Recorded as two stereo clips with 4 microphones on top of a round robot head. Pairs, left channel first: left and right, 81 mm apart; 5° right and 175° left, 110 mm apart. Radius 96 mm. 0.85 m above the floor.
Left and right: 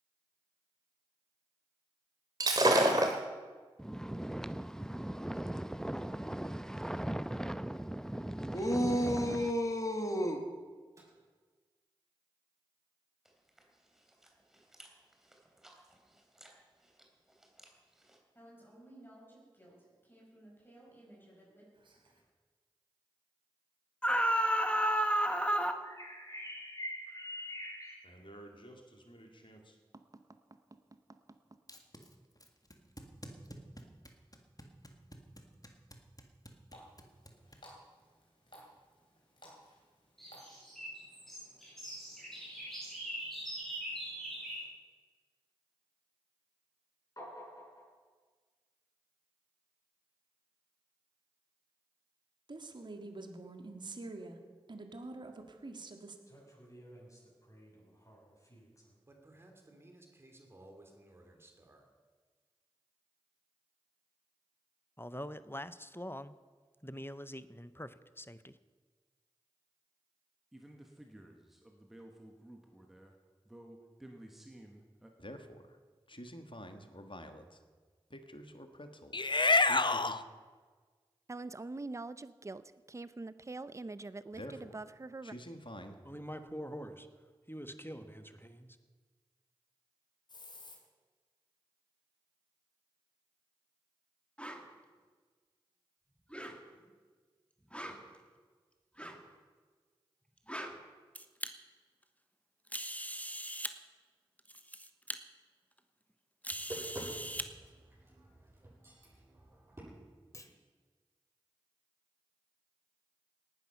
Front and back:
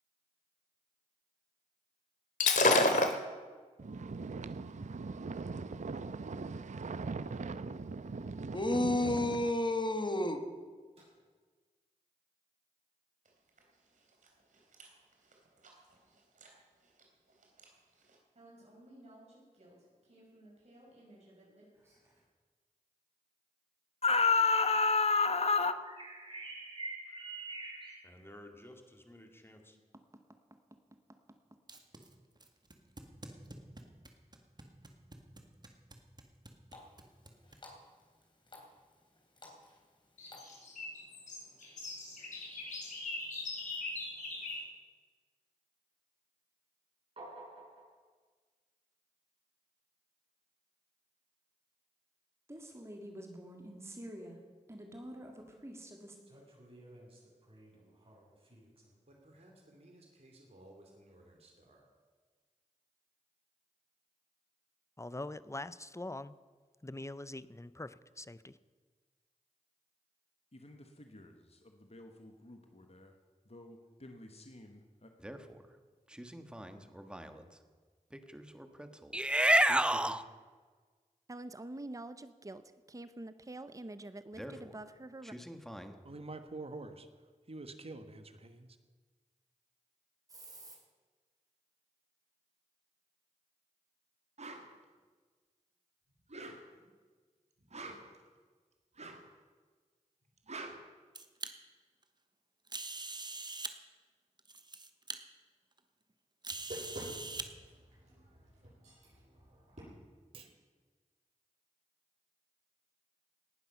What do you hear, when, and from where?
2.4 s breaking glass: 30° right, 1.0 m
3.8 s snoring: 175° left, 0.5 m
8.5 s a shout: 40° left, 1.6 m
11.0 s a microwave: 140° right, 6.5 m
13.2 s chewing: 175° right, 3 m
18.4 s a woman speaking: 155° left, 6.5 m
21.7 s whispering: 110° right, 5 m
24.0 s a scream: 10° left, 1.1 m
25.8 s a bird: 135° left, 9 m
28.0 s a man speaking: 65° left, 2 m
29.9 s tapping: 125° right, 1.0 m
31.7 s tape being pulled: 130° left, 1.8 m
36.7 s a running tap: 45° left, 3.5 m
40.2 s a bird: straight ahead, 5.5 m
47.2 s tapping: 140° left, 7 m
52.5 s a woman speaking: 115° right, 1.9 m
56.3 s a man speaking: 140° left, 7 m
59.1 s a man speaking: 150° right, 3 m
65.0 s a man speaking: 45° left, 0.6 m
70.5 s a man speaking: 5° right, 1.3 m
75.2 s a man speaking: 95° left, 1.5 m
79.1 s a shout: 95° left, 0.9 m
81.3 s a woman speaking: 135° right, 0.7 m
84.3 s a man speaking: 85° left, 1.7 m
86.0 s a man speaking: 150° left, 1.3 m
90.3 s a hiss: 120° left, 3 m
94.4 s a whoosh: 165° left, 1.9 m
101.2 s a camera shutter: 155° left, 1.2 m
106.5 s tapping: 150° right, 8.5 m
110.3 s a clunk: 140° left, 1.5 m